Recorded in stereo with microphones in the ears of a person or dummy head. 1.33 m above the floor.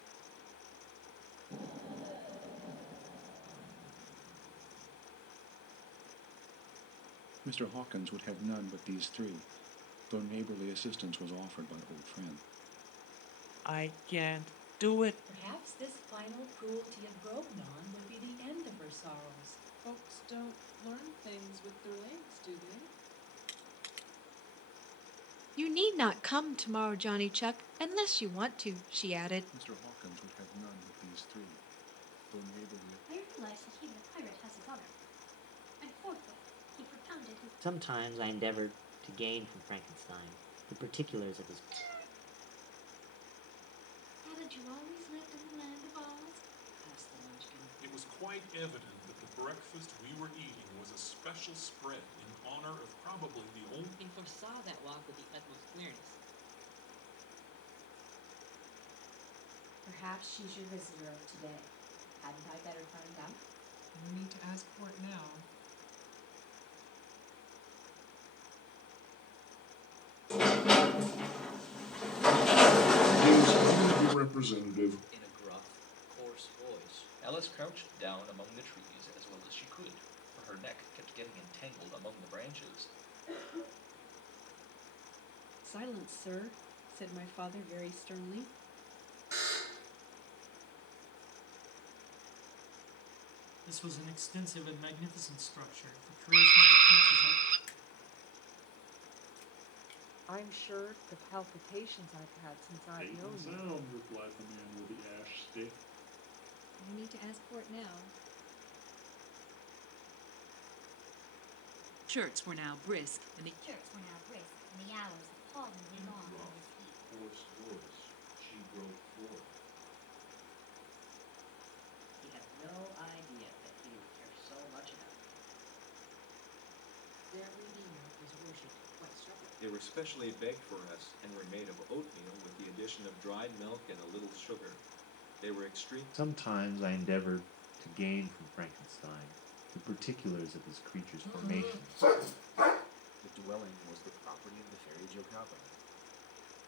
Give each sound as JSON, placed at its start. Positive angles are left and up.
{"t": 1.5, "sound": "an explosion", "side_deg": -25, "distance_m": 1.5}
{"t": 7.5, "sound": "a man speaking", "side_deg": -40, "distance_m": 1.0}
{"t": 13.7, "sound": "a woman speaking", "side_deg": 40, "distance_m": 0.5}
{"t": 15.3, "sound": "a woman speaking", "side_deg": -10, "distance_m": 3.5}
{"t": 19.8, "sound": "a woman speaking", "side_deg": 25, "distance_m": 3.0}
{"t": 23.5, "sound": "crushing", "side_deg": -15, "distance_m": 1.0}
{"t": 25.6, "sound": "a woman speaking", "side_deg": -5, "distance_m": 0.7}
{"t": 29.5, "sound": "a man speaking", "side_deg": 65, "distance_m": 1.1}
{"t": 33.1, "sound": "a woman speaking", "side_deg": -5, "distance_m": 9.0}
{"t": 37.6, "sound": "a man speaking", "side_deg": -25, "distance_m": 0.7}
{"t": 41.7, "sound": "a cat meowing", "side_deg": -60, "distance_m": 1.1}
{"t": 44.2, "sound": "a woman speaking", "side_deg": -5, "distance_m": 8.0}
{"t": 47.8, "sound": "a man speaking", "side_deg": 70, "distance_m": 5.0}
{"t": 54.0, "sound": "a man speaking", "side_deg": -35, "distance_m": 2.0}
{"t": 59.9, "sound": "a woman speaking", "side_deg": -10, "distance_m": 8.0}
{"t": 63.9, "sound": "a woman speaking", "side_deg": 70, "distance_m": 6.5}
{"t": 70.3, "sound": "a sliding door", "side_deg": 0, "distance_m": 0.5}
{"t": 73.2, "sound": "a man speaking", "side_deg": 65, "distance_m": 2.5}
{"t": 75.1, "sound": "a man speaking", "side_deg": 70, "distance_m": 4.5}
{"t": 77.2, "sound": "a man speaking", "side_deg": 10, "distance_m": 3.5}
{"t": 83.3, "sound": "a cough", "side_deg": 5, "distance_m": 3.0}
{"t": 85.6, "sound": "a woman speaking", "side_deg": 10, "distance_m": 2.0}
{"t": 89.3, "sound": "a buzzer", "side_deg": -20, "distance_m": 9.0}
{"t": 93.7, "sound": "a man speaking", "side_deg": 85, "distance_m": 4.0}
{"t": 96.3, "sound": "a scream", "side_deg": -45, "distance_m": 1.4}
{"t": 97.7, "sound": "a crack", "side_deg": 60, "distance_m": 2.5}
{"t": 100.3, "sound": "a woman speaking", "side_deg": 15, "distance_m": 1.0}
{"t": 103.0, "sound": "a man speaking", "side_deg": -10, "distance_m": 3.0}
{"t": 106.8, "sound": "a woman speaking", "side_deg": 30, "distance_m": 1.7}
{"t": 112.1, "sound": "a woman speaking", "side_deg": -60, "distance_m": 0.8}
{"t": 113.6, "sound": "a woman speaking", "side_deg": 10, "distance_m": 6.5}
{"t": 115.9, "sound": "a man speaking", "side_deg": -25, "distance_m": 7.5}
{"t": 122.2, "sound": "a man speaking", "side_deg": -5, "distance_m": 9.5}
{"t": 127.3, "sound": "a woman speaking", "side_deg": -55, "distance_m": 3.0}
{"t": 129.6, "sound": "a man speaking", "side_deg": 80, "distance_m": 2.5}
{"t": 136.1, "sound": "a man speaking", "side_deg": 50, "distance_m": 0.9}
{"t": 141.2, "sound": "a dog barking", "side_deg": 55, "distance_m": 4.0}
{"t": 143.2, "sound": "a man speaking", "side_deg": 80, "distance_m": 2.0}